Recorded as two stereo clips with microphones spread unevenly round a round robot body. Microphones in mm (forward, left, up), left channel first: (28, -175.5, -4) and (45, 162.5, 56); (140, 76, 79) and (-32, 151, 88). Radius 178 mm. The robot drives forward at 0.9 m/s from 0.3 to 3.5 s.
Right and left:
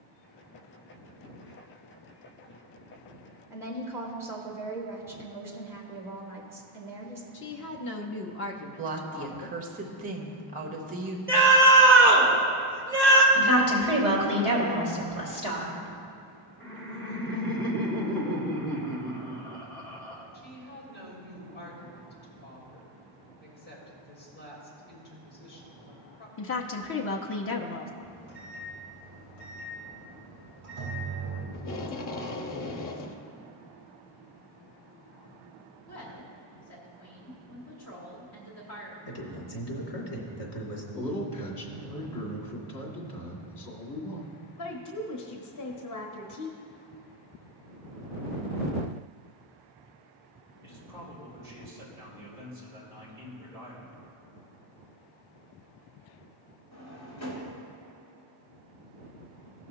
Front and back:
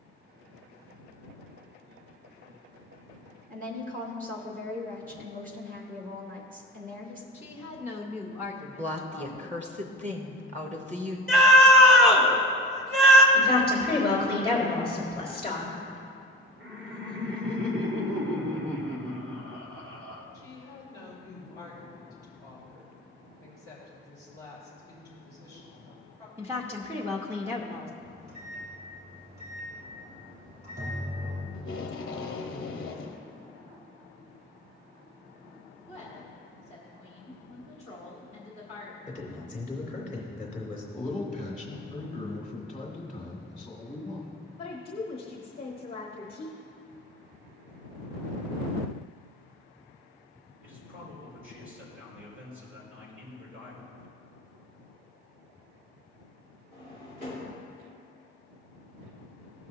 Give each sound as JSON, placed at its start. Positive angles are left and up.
{"t": 3.5, "sound": "a woman speaking", "azimuth_deg": 180, "distance_m": 1.3}
{"t": 7.3, "sound": "a woman speaking", "azimuth_deg": -120, "distance_m": 0.8}
{"t": 8.8, "sound": "a woman speaking", "azimuth_deg": 155, "distance_m": 0.9}
{"t": 11.3, "sound": "a scream", "azimuth_deg": 175, "distance_m": 2.0}
{"t": 13.3, "sound": "a woman speaking", "azimuth_deg": -140, "distance_m": 3.0}
{"t": 16.6, "sound": "laughter", "azimuth_deg": -175, "distance_m": 1.7}
{"t": 20.3, "sound": "a woman speaking", "azimuth_deg": -155, "distance_m": 3.5}
{"t": 26.4, "sound": "a woman speaking", "azimuth_deg": -125, "distance_m": 0.6}
{"t": 28.0, "sound": "a microwave", "azimuth_deg": 125, "distance_m": 3.5}
{"t": 31.5, "sound": "tape being pulled", "azimuth_deg": -55, "distance_m": 0.8}
{"t": 35.9, "sound": "a woman speaking", "azimuth_deg": -125, "distance_m": 1.7}
{"t": 39.0, "sound": "a man speaking", "azimuth_deg": -125, "distance_m": 2.5}
{"t": 40.9, "sound": "a man speaking", "azimuth_deg": -115, "distance_m": 1.9}
{"t": 44.6, "sound": "a woman speaking", "azimuth_deg": -80, "distance_m": 1.0}
{"t": 50.6, "sound": "a man speaking", "azimuth_deg": 170, "distance_m": 3.5}
{"t": 56.7, "sound": "a drawer", "azimuth_deg": -140, "distance_m": 3.0}